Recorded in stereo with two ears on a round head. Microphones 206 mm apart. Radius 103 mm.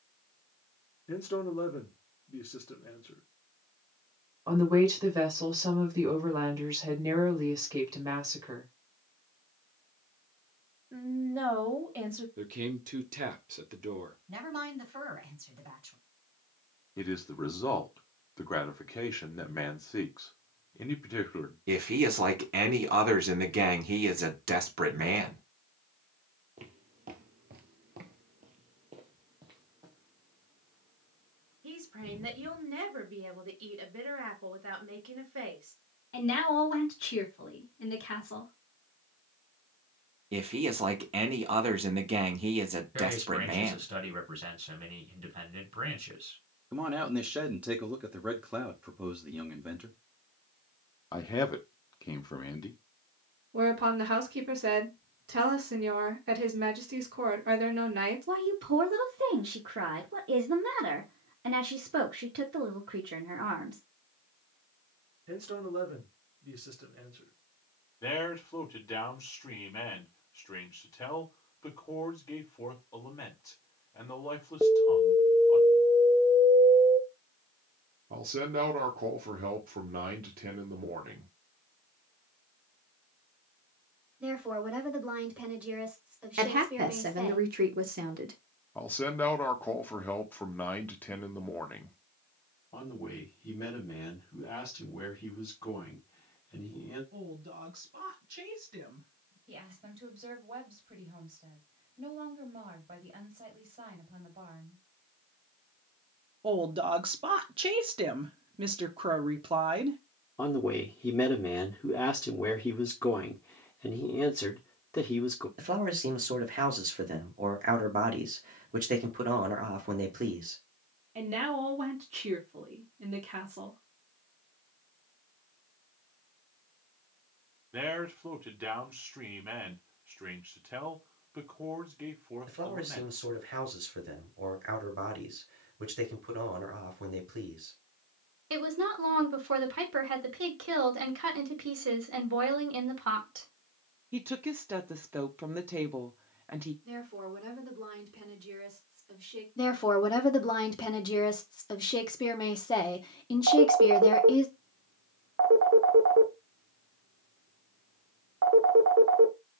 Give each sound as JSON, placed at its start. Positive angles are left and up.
{"t": 1.1, "sound": "a man speaking", "side_deg": 25, "distance_m": 1.1}
{"t": 4.5, "sound": "a woman speaking", "side_deg": -15, "distance_m": 2.0}
{"t": 10.9, "sound": "a woman speaking", "side_deg": -10, "distance_m": 1.1}
{"t": 12.4, "sound": "a man speaking", "side_deg": -35, "distance_m": 0.8}
{"t": 14.3, "sound": "a woman speaking", "side_deg": -25, "distance_m": 3.5}
{"t": 17.0, "sound": "a man speaking", "side_deg": 15, "distance_m": 0.7}
{"t": 21.7, "sound": "a man speaking", "side_deg": -40, "distance_m": 0.9}
{"t": 26.6, "sound": "footsteps", "side_deg": -35, "distance_m": 1.0}
{"t": 31.6, "sound": "a woman speaking", "side_deg": -60, "distance_m": 1.6}
{"t": 36.1, "sound": "a woman speaking", "side_deg": 50, "distance_m": 1.7}
{"t": 40.3, "sound": "a man speaking", "side_deg": -25, "distance_m": 0.8}
{"t": 42.9, "sound": "a man speaking", "side_deg": -30, "distance_m": 3.5}
{"t": 46.7, "sound": "a man speaking", "side_deg": -5, "distance_m": 0.8}
{"t": 51.1, "sound": "a man speaking", "side_deg": 20, "distance_m": 0.6}
{"t": 53.5, "sound": "a woman speaking", "side_deg": -45, "distance_m": 1.6}
{"t": 58.3, "sound": "a woman speaking", "side_deg": -50, "distance_m": 1.1}
{"t": 65.3, "sound": "a man speaking", "side_deg": -45, "distance_m": 2.0}
{"t": 68.0, "sound": "a man speaking", "side_deg": 15, "distance_m": 2.0}
{"t": 74.6, "sound": "an alarm", "side_deg": 0, "distance_m": 0.8}
{"t": 78.1, "sound": "a man speaking", "side_deg": -40, "distance_m": 0.9}
{"t": 84.2, "sound": "a woman speaking", "side_deg": -5, "distance_m": 2.0}
{"t": 86.4, "sound": "a woman speaking", "side_deg": -40, "distance_m": 1.0}
{"t": 88.8, "sound": "a man speaking", "side_deg": 10, "distance_m": 0.7}
{"t": 92.7, "sound": "a man speaking", "side_deg": 20, "distance_m": 3.0}
{"t": 97.1, "sound": "a woman speaking", "side_deg": -40, "distance_m": 3.0}
{"t": 99.5, "sound": "a woman speaking", "side_deg": -25, "distance_m": 3.5}
{"t": 106.4, "sound": "a woman speaking", "side_deg": -20, "distance_m": 0.7}
{"t": 110.4, "sound": "a man speaking", "side_deg": 15, "distance_m": 1.0}
{"t": 115.6, "sound": "a man speaking", "side_deg": -35, "distance_m": 1.3}
{"t": 121.2, "sound": "a woman speaking", "side_deg": -30, "distance_m": 0.9}
{"t": 127.7, "sound": "a man speaking", "side_deg": -10, "distance_m": 1.3}
{"t": 132.5, "sound": "a man speaking", "side_deg": -55, "distance_m": 1.9}
{"t": 138.5, "sound": "a woman speaking", "side_deg": -65, "distance_m": 1.5}
{"t": 144.1, "sound": "a woman speaking", "side_deg": -10, "distance_m": 0.6}
{"t": 146.8, "sound": "a woman speaking", "side_deg": -45, "distance_m": 2.0}
{"t": 149.6, "sound": "a woman speaking", "side_deg": 20, "distance_m": 0.7}
{"t": 153.5, "sound": "a phone ringing", "side_deg": -55, "distance_m": 1.0}